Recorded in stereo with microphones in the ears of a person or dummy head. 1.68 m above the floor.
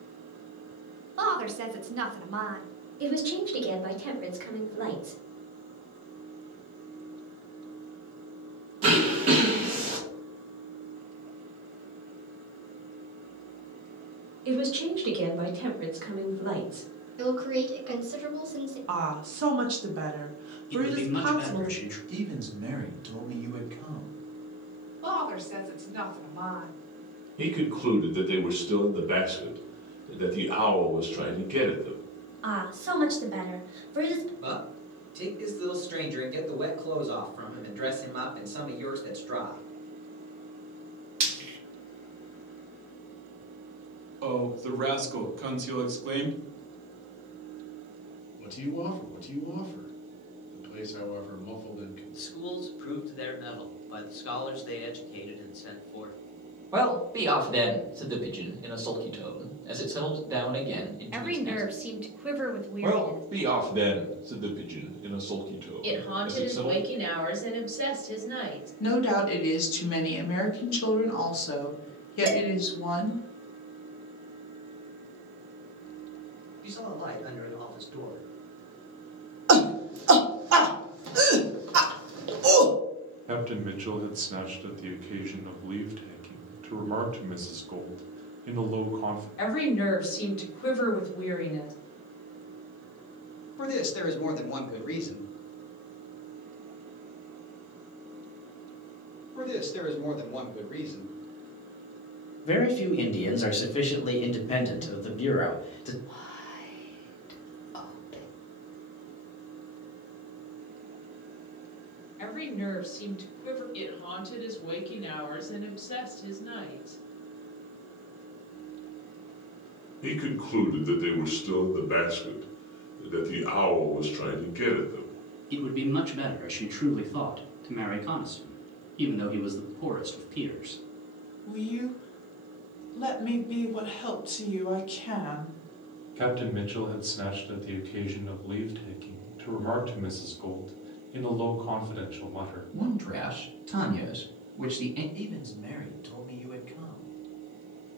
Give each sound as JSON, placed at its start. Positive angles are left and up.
{"t": 1.2, "sound": "a woman speaking", "side_deg": -75, "distance_m": 0.6}
{"t": 3.0, "sound": "a woman speaking", "side_deg": -50, "distance_m": 0.8}
{"t": 8.8, "sound": "throat clearing", "side_deg": -35, "distance_m": 0.6}
{"t": 14.4, "sound": "a woman speaking", "side_deg": -60, "distance_m": 1.0}
{"t": 17.2, "sound": "a woman speaking", "side_deg": -85, "distance_m": 1.0}
{"t": 18.9, "sound": "a woman speaking", "side_deg": -60, "distance_m": 0.6}
{"t": 20.7, "sound": "a man speaking", "side_deg": 45, "distance_m": 1.0}
{"t": 22.1, "sound": "a man speaking", "side_deg": -70, "distance_m": 1.0}
{"t": 25.0, "sound": "a woman speaking", "side_deg": -55, "distance_m": 1.0}
{"t": 27.4, "sound": "a man speaking", "side_deg": -45, "distance_m": 1.1}
{"t": 32.4, "sound": "a woman speaking", "side_deg": -70, "distance_m": 1.0}
{"t": 34.4, "sound": "a man speaking", "side_deg": -55, "distance_m": 1.2}
{"t": 41.2, "sound": "frying", "side_deg": -55, "distance_m": 0.6}
{"t": 44.2, "sound": "a man speaking", "side_deg": -55, "distance_m": 0.7}
{"t": 48.4, "sound": "a man speaking", "side_deg": 40, "distance_m": 0.8}
{"t": 52.1, "sound": "a man speaking", "side_deg": 65, "distance_m": 0.6}
{"t": 56.7, "sound": "a man speaking", "side_deg": -15, "distance_m": 0.8}
{"t": 61.1, "sound": "a woman speaking", "side_deg": -5, "distance_m": 0.5}
{"t": 62.8, "sound": "a man speaking", "side_deg": -30, "distance_m": 0.5}
{"t": 65.8, "sound": "a woman speaking", "side_deg": -45, "distance_m": 1.1}
{"t": 68.8, "sound": "a woman speaking", "side_deg": 75, "distance_m": 0.6}
{"t": 72.2, "sound": "dishes clattering", "side_deg": -50, "distance_m": 1.4}
{"t": 76.6, "sound": "a man speaking", "side_deg": -60, "distance_m": 1.2}
{"t": 79.5, "sound": "a shout", "side_deg": -75, "distance_m": 0.6}
{"t": 83.3, "sound": "a man speaking", "side_deg": -40, "distance_m": 0.5}
{"t": 89.4, "sound": "a woman speaking", "side_deg": 55, "distance_m": 0.9}
{"t": 93.6, "sound": "a man speaking", "side_deg": 75, "distance_m": 0.6}
{"t": 99.3, "sound": "a man speaking", "side_deg": 40, "distance_m": 1.1}
{"t": 102.5, "sound": "a man speaking", "side_deg": 30, "distance_m": 0.5}
{"t": 106.0, "sound": "whispering", "side_deg": 20, "distance_m": 0.8}
{"t": 112.2, "sound": "a woman speaking", "side_deg": 45, "distance_m": 1.1}
{"t": 113.7, "sound": "a woman speaking", "side_deg": 35, "distance_m": 1.1}
{"t": 120.0, "sound": "a man speaking", "side_deg": 55, "distance_m": 0.8}
{"t": 125.5, "sound": "a man speaking", "side_deg": -45, "distance_m": 1.5}
{"t": 131.5, "sound": "a woman speaking", "side_deg": 30, "distance_m": 0.7}
{"t": 136.2, "sound": "a man speaking", "side_deg": -30, "distance_m": 1.1}
{"t": 142.7, "sound": "a man speaking", "side_deg": -40, "distance_m": 1.4}
{"t": 145.1, "sound": "a man speaking", "side_deg": 10, "distance_m": 0.9}